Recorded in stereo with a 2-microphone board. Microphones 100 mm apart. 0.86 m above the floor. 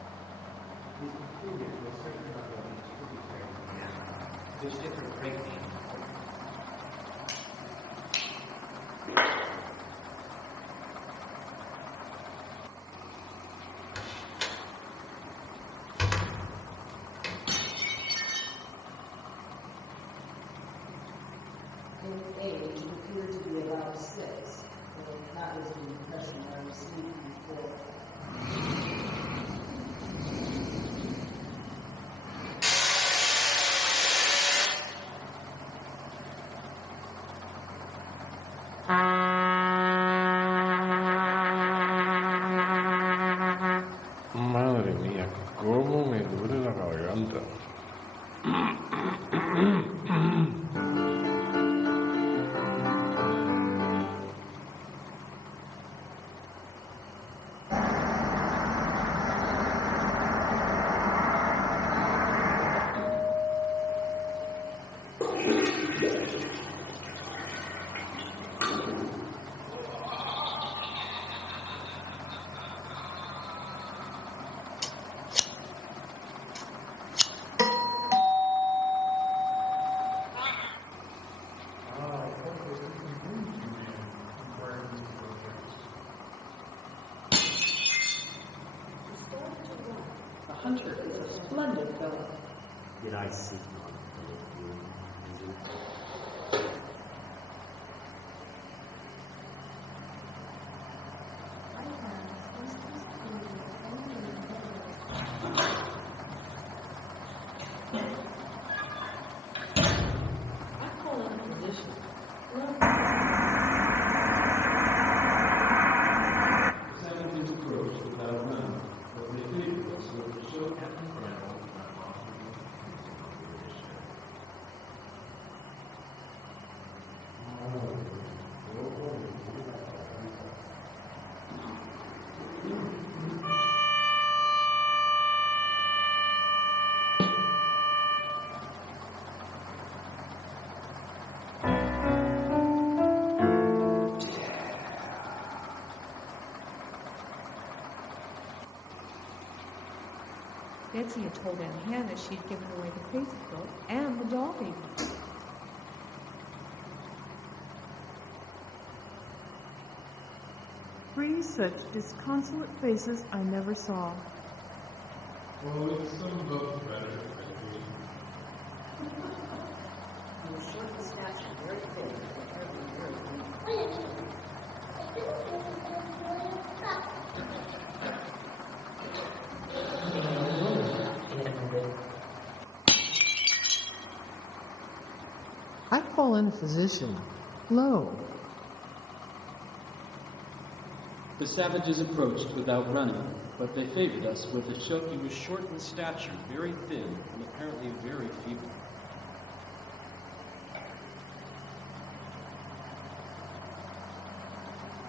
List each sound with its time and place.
1.0 s a man speaking: 45° left (ahead or behind), 7.5 m; by 6.0 s 5° right (ahead or behind), 6 m
7.3 s a finger snap: 40° right (ahead or behind), 3.5 m
9.1 s a clap: 20° right (ahead or behind), 1.6 m
13.9 s a door slam: centre (ahead or behind), 1.8 m
17.5 s dishes clattering: 60° right (ahead or behind), 5 m
22.0 s a woman speaking: 60° left (ahead or behind), 9 m
28.2 s breathing: 45° left (ahead or behind), 9 m
32.6 s hammering: 5° right (ahead or behind), 5.5 m
38.9 s a trumpet: 10° right (ahead or behind), 0.5 m
44.3 s a cough: 15° right (ahead or behind), 0.9 m
50.8 s a piano: 45° left (ahead or behind), 1.8 m
57.7 s a bird: 50° right (ahead or behind), 5.5 m
62.9 s a guitar: 50° left (ahead or behind), 4 m
65.2 s a toilet flushing: 20° left (ahead or behind), 3 m
69.6 s laughter: 25° right (ahead or behind), 4 m
74.8 s scissors: 5° left (ahead or behind), 0.5 m
77.6 s a doorbell: 30° right (ahead or behind), 1.1 m
80.3 s a cat meowing: 65° left (ahead or behind), 0.9 m
81.8 s a man speaking: 45° right (ahead or behind), 4.5 m
87.3 s dishes clattering: 85° right, 3 m
89.1 s a woman speaking: 75° right (ahead or behind), 3.5 m
90.5 s a woman speaking: 70° right (ahead or behind), 2 m
93.0 s a man speaking: 30° left (ahead or behind), 2 m
95.6 s a sliding door: 55° right (ahead or behind), 1.4 m
101.7 s a woman speaking: 40° right (ahead or behind), 5.5 m
105.1 s a dog barking: 80° right, 4 m
110.8 s a woman speaking: 80° left, 3 m
112.8 s a bird: 25° right (ahead or behind), 0.5 m
116.8 s a man speaking: 85° left, 5 m
120.8 s a man speaking: 15° left (ahead or behind), 6 m
127.4 s a cough: 65° left (ahead or behind), 9.5 m
133.4 s a violin: 25° left (ahead or behind), 1.8 m
137.2 s a snare drum: 75° right (ahead or behind), 0.7 m
141.6 s a piano: 15° right (ahead or behind), 1.4 m
144.2 s whispering: 85° left, 8 m
150.9 s a woman speaking: 5° right (ahead or behind), 1.2 m
155.0 s a gunshot: 40° left (ahead or behind), 0.9 m
161.2 s a woman speaking: 30° left (ahead or behind), 0.7 m
165.6 s a man speaking: 50° left (ahead or behind), 9.5 m
168.8 s a giggle: 30° left (ahead or behind), 5 m
170.4 s a man speaking: 35° left (ahead or behind), 3.5 m
173.6 s a child speaking: 15° left (ahead or behind), 4 m
177.3 s a squeak: 65° left (ahead or behind), 9 m
180.1 s a man speaking: 20° left (ahead or behind), 4 m
182.9 s dishes clattering: 85° left, 0.8 m
185.9 s a woman speaking: 45° left (ahead or behind), 0.5 m
191.4 s a man speaking: 55° right (ahead or behind), 1.5 m
195.1 s a man speaking: 5° right (ahead or behind), 1.6 m
200.7 s a gunshot: 75° right (ahead or behind), 3.5 m